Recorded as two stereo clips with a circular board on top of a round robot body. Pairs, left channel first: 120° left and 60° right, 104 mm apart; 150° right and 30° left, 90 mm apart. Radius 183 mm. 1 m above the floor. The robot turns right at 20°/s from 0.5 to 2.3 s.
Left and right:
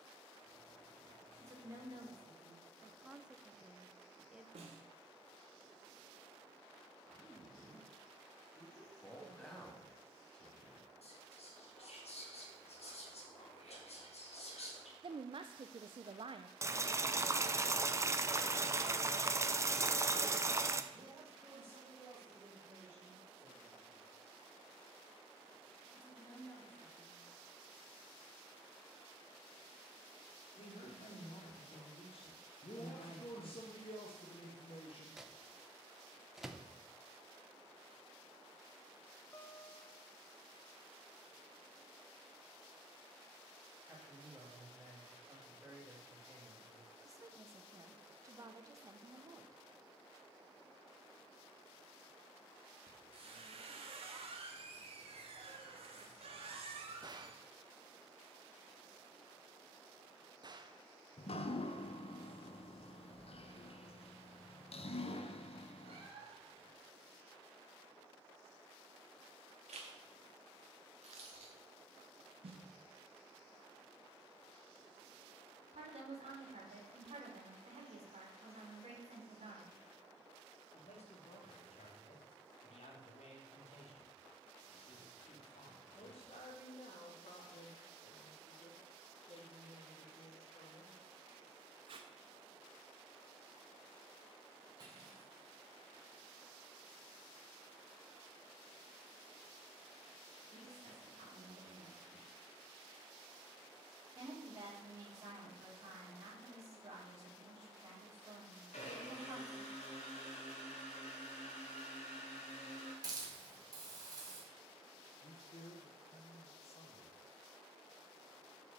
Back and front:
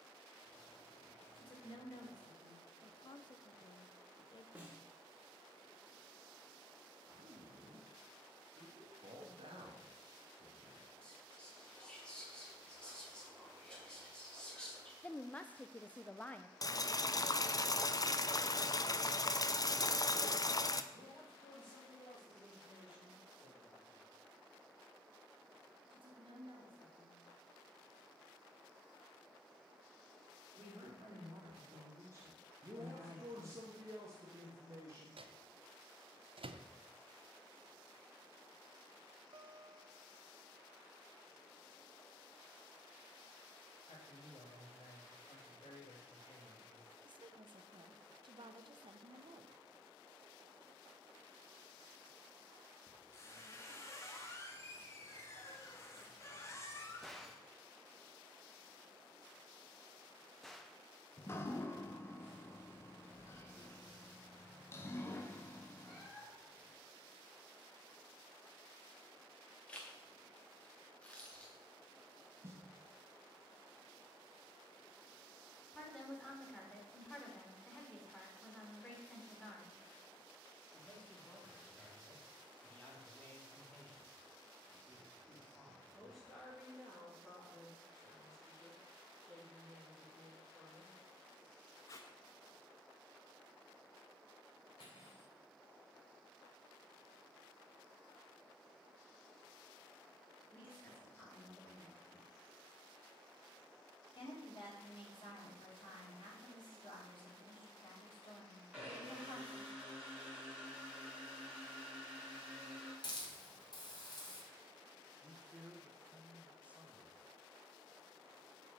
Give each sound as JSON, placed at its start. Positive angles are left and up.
{"t": 1.4, "sound": "a woman speaking", "azimuth_deg": -125, "distance_m": 3.5}
{"t": 2.8, "sound": "a woman speaking", "azimuth_deg": -140, "distance_m": 0.9}
{"t": 4.5, "sound": "a snare drum", "azimuth_deg": -45, "distance_m": 1.6}
{"t": 7.1, "sound": "a man speaking", "azimuth_deg": 35, "distance_m": 2.5}
{"t": 11.0, "sound": "whispering", "azimuth_deg": 130, "distance_m": 3.0}
{"t": 15.0, "sound": "a woman speaking", "azimuth_deg": -80, "distance_m": 0.5}
{"t": 16.6, "sound": "boiling", "azimuth_deg": -115, "distance_m": 0.8}
{"t": 20.9, "sound": "a man speaking", "azimuth_deg": -125, "distance_m": 3.0}
{"t": 25.9, "sound": "a woman speaking", "azimuth_deg": 55, "distance_m": 3.5}
{"t": 30.6, "sound": "a woman speaking", "azimuth_deg": 85, "distance_m": 2.5}
{"t": 32.6, "sound": "a man speaking", "azimuth_deg": 90, "distance_m": 1.4}
{"t": 35.2, "sound": "a microwave", "azimuth_deg": 25, "distance_m": 0.7}
{"t": 39.3, "sound": "a guitar", "azimuth_deg": 55, "distance_m": 0.9}
{"t": 43.9, "sound": "a man speaking", "azimuth_deg": -130, "distance_m": 2.0}
{"t": 47.0, "sound": "a woman speaking", "azimuth_deg": 0, "distance_m": 0.9}
{"t": 52.9, "sound": "a squeak", "azimuth_deg": -90, "distance_m": 1.0}
{"t": 57.0, "sound": "a gunshot", "azimuth_deg": -60, "distance_m": 0.9}
{"t": 61.2, "sound": "dripping", "azimuth_deg": 145, "distance_m": 0.7}
{"t": 65.8, "sound": "a cat meowing", "azimuth_deg": -85, "distance_m": 3.0}
{"t": 69.7, "sound": "a zipper", "azimuth_deg": -75, "distance_m": 0.6}
{"t": 72.4, "sound": "a snare drum", "azimuth_deg": -35, "distance_m": 1.2}
{"t": 75.7, "sound": "a woman speaking", "azimuth_deg": -70, "distance_m": 3.0}
{"t": 80.7, "sound": "a man speaking", "azimuth_deg": 135, "distance_m": 2.5}
{"t": 85.9, "sound": "a woman speaking", "azimuth_deg": 125, "distance_m": 2.0}
{"t": 91.9, "sound": "tape being pulled", "azimuth_deg": -95, "distance_m": 0.6}
{"t": 94.8, "sound": "cutlery clinking", "azimuth_deg": -115, "distance_m": 3.0}
{"t": 100.5, "sound": "a woman speaking", "azimuth_deg": -75, "distance_m": 4.5}
{"t": 104.1, "sound": "a woman speaking", "azimuth_deg": -120, "distance_m": 3.5}
{"t": 108.7, "sound": "a blender", "azimuth_deg": 110, "distance_m": 3.0}
{"t": 113.0, "sound": "a hiss", "azimuth_deg": -115, "distance_m": 3.0}
{"t": 115.2, "sound": "a man speaking", "azimuth_deg": 105, "distance_m": 1.1}